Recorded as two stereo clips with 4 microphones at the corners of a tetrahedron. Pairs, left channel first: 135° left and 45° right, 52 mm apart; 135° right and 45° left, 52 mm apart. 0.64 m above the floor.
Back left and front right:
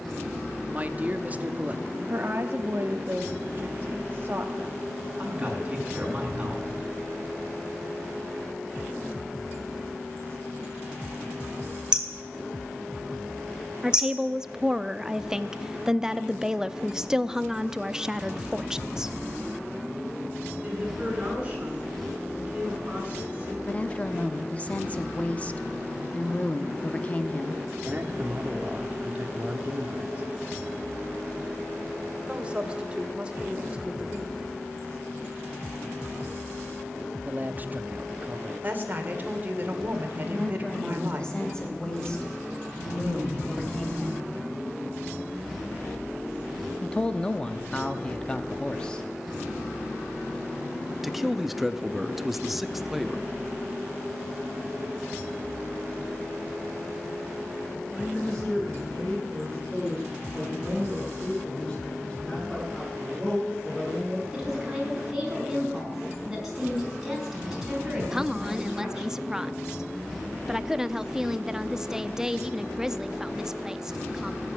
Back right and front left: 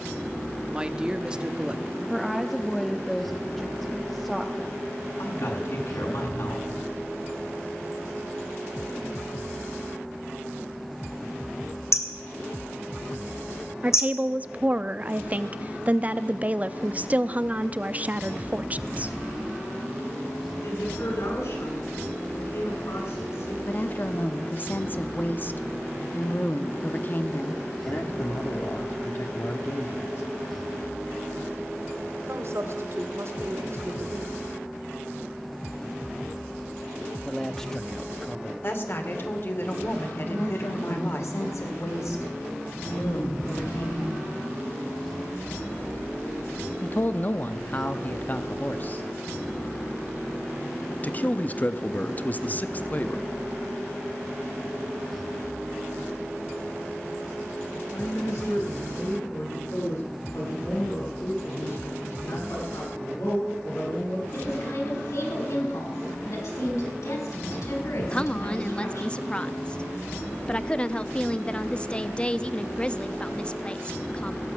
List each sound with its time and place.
0.7 s a man speaking: 15° right, 0.9 m
2.1 s a woman speaking: 50° right, 0.9 m
5.2 s a man speaking: 115° right, 6 m
11.9 s hammering: 120° right, 1.8 m
13.8 s a woman speaking: 20° left, 0.6 m
20.6 s a woman speaking: 115° right, 7.5 m
23.6 s a woman speaking: 170° right, 0.9 m
27.9 s a man speaking: 105° right, 1.2 m
32.3 s a woman speaking: 20° left, 1.9 m
37.2 s a man speaking: 55° right, 0.7 m
38.6 s a woman speaking: 100° right, 2.5 m
40.3 s a woman speaking: 150° right, 4 m
46.8 s a man speaking: 160° right, 0.6 m
51.0 s a man speaking: 125° right, 0.6 m
57.7 s a man speaking: 155° right, 7.5 m
64.3 s a woman speaking: 125° right, 5.5 m
68.1 s a woman speaking: 105° right, 0.5 m